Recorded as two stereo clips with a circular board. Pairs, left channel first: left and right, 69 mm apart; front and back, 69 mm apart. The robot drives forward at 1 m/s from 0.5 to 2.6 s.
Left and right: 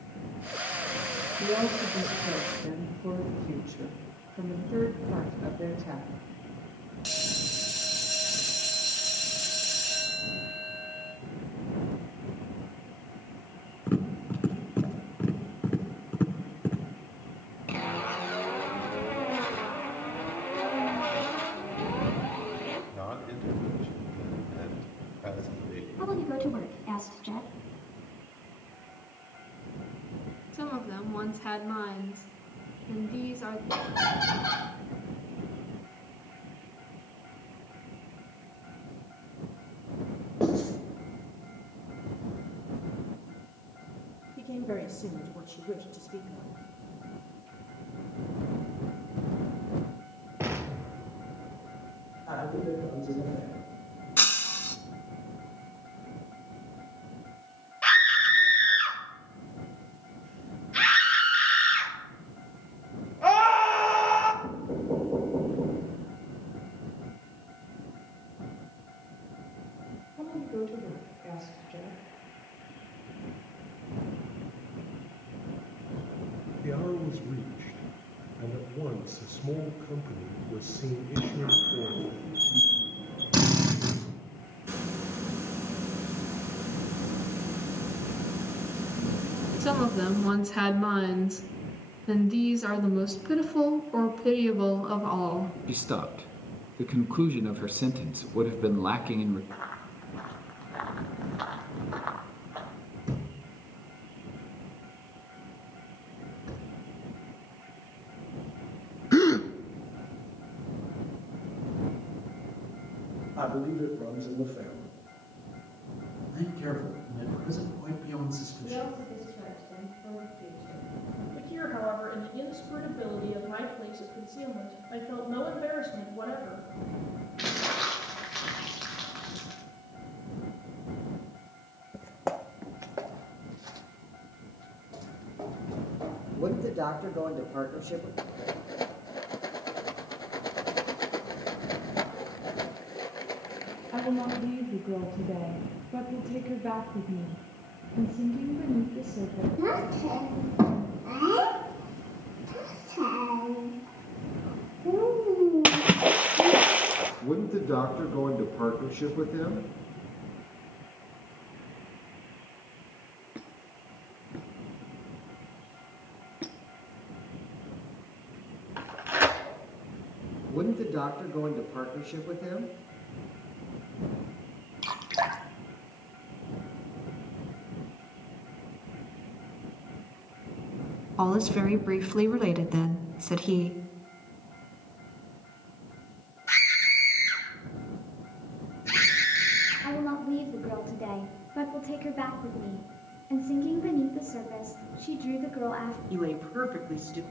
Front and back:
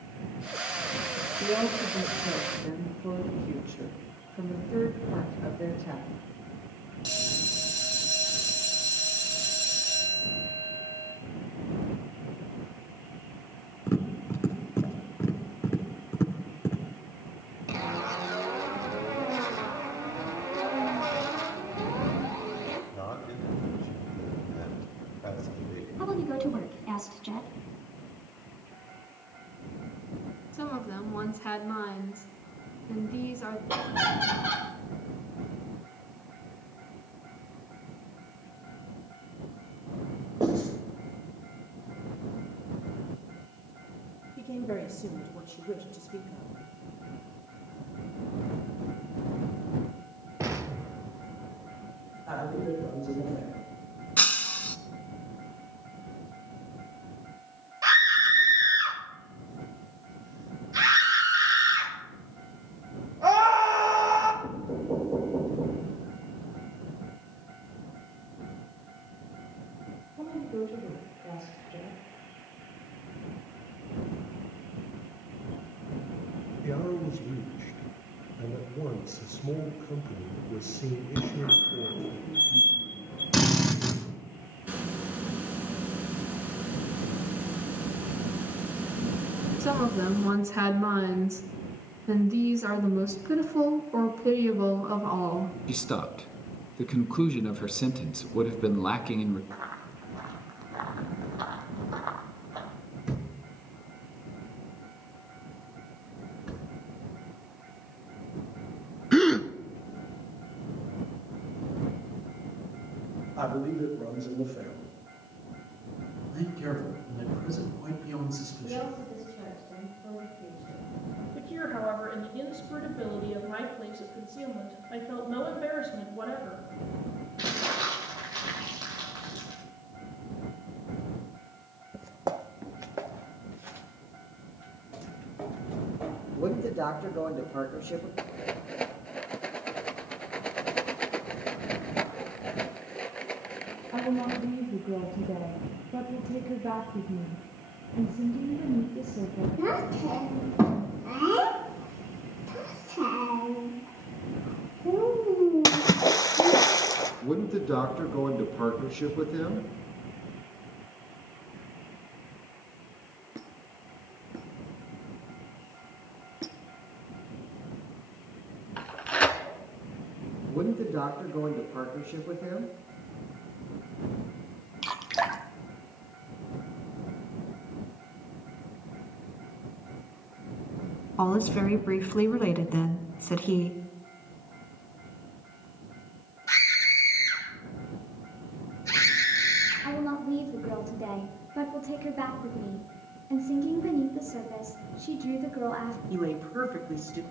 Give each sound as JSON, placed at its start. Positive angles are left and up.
{"t": 1.4, "sound": "a woman speaking", "azimuth_deg": -110, "distance_m": 3.0}
{"t": 7.0, "sound": "a bell", "azimuth_deg": 180, "distance_m": 3.5}
{"t": 13.9, "sound": "tapping", "azimuth_deg": 35, "distance_m": 2.5}
{"t": 17.7, "sound": "a zipper", "azimuth_deg": 150, "distance_m": 1.8}
{"t": 22.9, "sound": "a man speaking", "azimuth_deg": 15, "distance_m": 4.0}
{"t": 26.0, "sound": "a woman speaking", "azimuth_deg": 110, "distance_m": 1.7}
{"t": 30.5, "sound": "a woman speaking", "azimuth_deg": 40, "distance_m": 1.3}
{"t": 33.7, "sound": "laughter", "azimuth_deg": 125, "distance_m": 5.5}
{"t": 40.4, "sound": "writing", "azimuth_deg": 170, "distance_m": 9.5}
{"t": 44.4, "sound": "a woman speaking", "azimuth_deg": 50, "distance_m": 3.0}
{"t": 50.4, "sound": "an explosion", "azimuth_deg": -140, "distance_m": 1.2}
{"t": 52.3, "sound": "a man speaking", "azimuth_deg": 130, "distance_m": 8.5}
{"t": 54.2, "sound": "breaking glass", "azimuth_deg": 50, "distance_m": 0.6}
{"t": 57.8, "sound": "a scream", "azimuth_deg": 160, "distance_m": 3.5}
{"t": 64.4, "sound": "knocking", "azimuth_deg": -140, "distance_m": 7.0}
{"t": 70.2, "sound": "a woman speaking", "azimuth_deg": -175, "distance_m": 3.5}
{"t": 76.6, "sound": "a man speaking", "azimuth_deg": 40, "distance_m": 3.0}
{"t": 81.2, "sound": "a fire alarm", "azimuth_deg": -60, "distance_m": 3.0}
{"t": 83.3, "sound": "a drill", "azimuth_deg": -90, "distance_m": 3.0}
{"t": 84.6, "sound": "a hiss", "azimuth_deg": -125, "distance_m": 1.9}
{"t": 89.6, "sound": "a woman speaking", "azimuth_deg": -170, "distance_m": 1.5}
{"t": 95.7, "sound": "a man speaking", "azimuth_deg": -60, "distance_m": 1.1}
{"t": 99.5, "sound": "running footsteps", "azimuth_deg": 140, "distance_m": 4.5}
{"t": 103.1, "sound": "a thud", "azimuth_deg": -100, "distance_m": 5.0}
{"t": 109.1, "sound": "a gasp", "azimuth_deg": 85, "distance_m": 0.7}
{"t": 113.4, "sound": "a man speaking", "azimuth_deg": -150, "distance_m": 8.5}
{"t": 116.3, "sound": "a woman speaking", "azimuth_deg": 145, "distance_m": 9.0}
{"t": 118.6, "sound": "a woman speaking", "azimuth_deg": 150, "distance_m": 8.0}
{"t": 121.3, "sound": "a woman speaking", "azimuth_deg": 115, "distance_m": 4.5}
{"t": 127.4, "sound": "crumpling", "azimuth_deg": 180, "distance_m": 7.0}
{"t": 131.9, "sound": "footsteps", "azimuth_deg": 130, "distance_m": 0.7}
{"t": 136.4, "sound": "a man speaking", "azimuth_deg": -130, "distance_m": 3.5}
{"t": 138.2, "sound": "a rattle", "azimuth_deg": 75, "distance_m": 0.7}
{"t": 143.9, "sound": "a woman speaking", "azimuth_deg": -170, "distance_m": 2.5}
{"t": 149.6, "sound": "a child speaking", "azimuth_deg": -130, "distance_m": 5.0}
{"t": 155.7, "sound": "a splash", "azimuth_deg": -20, "distance_m": 0.9}
{"t": 157.2, "sound": "a man speaking", "azimuth_deg": 80, "distance_m": 1.7}
{"t": 163.3, "sound": "a squeak", "azimuth_deg": -155, "distance_m": 0.9}
{"t": 168.8, "sound": "tearing paper", "azimuth_deg": -60, "distance_m": 1.3}
{"t": 170.5, "sound": "a man speaking", "azimuth_deg": 180, "distance_m": 1.8}
{"t": 174.8, "sound": "dripping", "azimuth_deg": -95, "distance_m": 1.3}
{"t": 181.2, "sound": "a woman speaking", "azimuth_deg": -30, "distance_m": 1.1}
{"t": 186.5, "sound": "a scream", "azimuth_deg": 40, "distance_m": 3.5}
{"t": 189.8, "sound": "a woman speaking", "azimuth_deg": 150, "distance_m": 3.0}
{"t": 196.1, "sound": "a woman speaking", "azimuth_deg": -145, "distance_m": 2.5}